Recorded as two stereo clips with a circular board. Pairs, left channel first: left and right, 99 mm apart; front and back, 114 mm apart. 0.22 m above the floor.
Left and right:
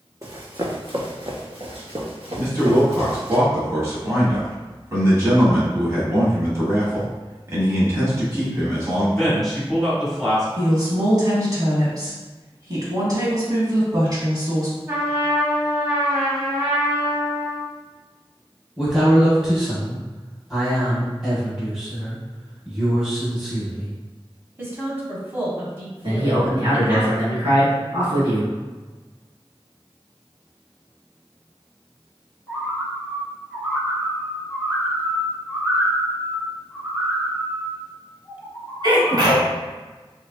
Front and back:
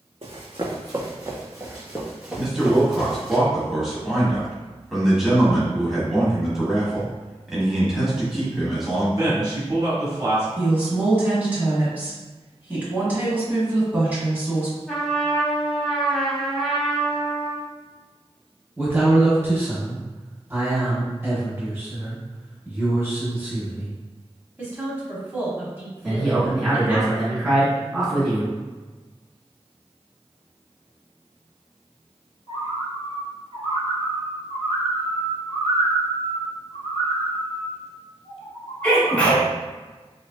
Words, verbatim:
Mister Wilcox bought the horse at Wyandotte from the gentleman who had won him at the raffle, and he intends to keep him as long. Then she pulled out the flask. Peel small tender turnips. Heat one tablespoonful of butter in a sauce with our love to son. I am ever, dear sir, yours sincerely. His tones were full of deep. Then he opened the outer door for them and cried, "Off with you."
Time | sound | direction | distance
0.2 | running footsteps | 150° right | 0.9 m
2.4 | a man speaking | 100° right | 1.3 m
9.2 | a man speaking | 175° left | 1.7 m
10.6 | a woman speaking | 115° right | 1.6 m
14.9 | a trumpet | 90° right | 1.1 m
18.8 | a man speaking | 170° right | 1.3 m
24.6 | a woman speaking | 130° right | 1.2 m
26.0 | a man speaking | 95° right | 1.9 m
32.5 | a bird | 15° right | 1.0 m
38.8 | a sneeze | 75° right | 1.8 m